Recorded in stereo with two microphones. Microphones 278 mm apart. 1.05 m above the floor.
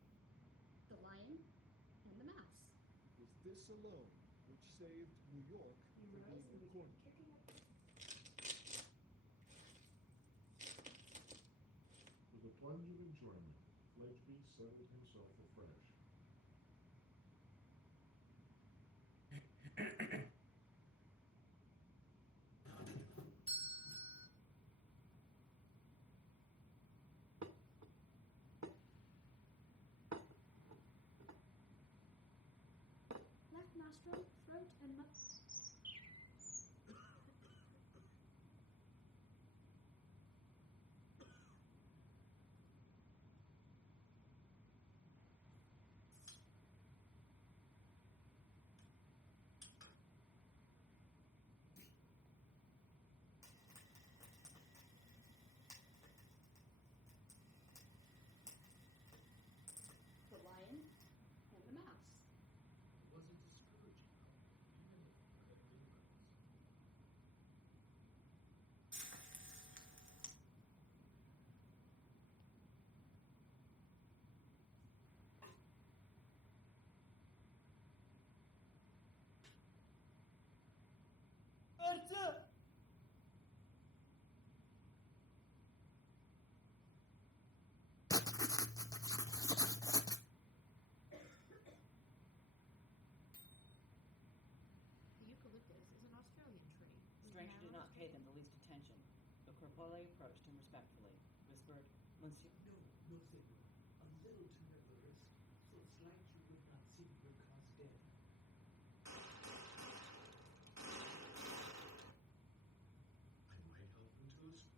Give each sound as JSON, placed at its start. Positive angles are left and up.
{"t": 0.9, "sound": "a woman speaking", "side_deg": -50, "distance_m": 1.0}
{"t": 3.0, "sound": "a man speaking", "side_deg": -40, "distance_m": 0.9}
{"t": 6.0, "sound": "a woman speaking", "side_deg": 25, "distance_m": 6.5}
{"t": 7.5, "sound": "a rattle", "side_deg": -25, "distance_m": 1.1}
{"t": 12.3, "sound": "a man speaking", "side_deg": -80, "distance_m": 1.3}
{"t": 19.3, "sound": "throat clearing", "side_deg": -40, "distance_m": 1.3}
{"t": 22.6, "sound": "a doorbell", "side_deg": 55, "distance_m": 1.2}
{"t": 27.4, "sound": "dishes clattering", "side_deg": -75, "distance_m": 0.7}
{"t": 33.5, "sound": "a woman speaking", "side_deg": 50, "distance_m": 1.7}
{"t": 35.1, "sound": "a bird", "side_deg": -65, "distance_m": 1.0}
{"t": 36.9, "sound": "a cough", "side_deg": 50, "distance_m": 1.6}
{"t": 46.1, "sound": "a pop", "side_deg": 50, "distance_m": 5.0}
{"t": 51.8, "sound": "a clunk", "side_deg": 35, "distance_m": 1.0}
{"t": 53.4, "sound": "frying", "side_deg": -10, "distance_m": 5.5}
{"t": 60.3, "sound": "a woman speaking", "side_deg": 0, "distance_m": 2.0}
{"t": 63.0, "sound": "a man speaking", "side_deg": -55, "distance_m": 5.0}
{"t": 68.9, "sound": "frying", "side_deg": -45, "distance_m": 2.0}
{"t": 75.4, "sound": "a snare drum", "side_deg": 5, "distance_m": 6.0}
{"t": 79.4, "sound": "chopping", "side_deg": 0, "distance_m": 2.5}
{"t": 81.8, "sound": "a scream", "side_deg": 15, "distance_m": 0.6}
{"t": 88.1, "sound": "writing", "side_deg": 10, "distance_m": 0.6}
{"t": 91.1, "sound": "a cough", "side_deg": 70, "distance_m": 2.5}
{"t": 93.3, "sound": "a microwave", "side_deg": -30, "distance_m": 1.9}
{"t": 95.2, "sound": "a woman speaking", "side_deg": 70, "distance_m": 1.2}
{"t": 97.2, "sound": "a woman speaking", "side_deg": 25, "distance_m": 1.3}
{"t": 102.6, "sound": "a woman speaking", "side_deg": 45, "distance_m": 3.5}
{"t": 109.0, "sound": "a gunshot", "side_deg": -70, "distance_m": 1.1}
{"t": 113.5, "sound": "a man speaking", "side_deg": -55, "distance_m": 4.0}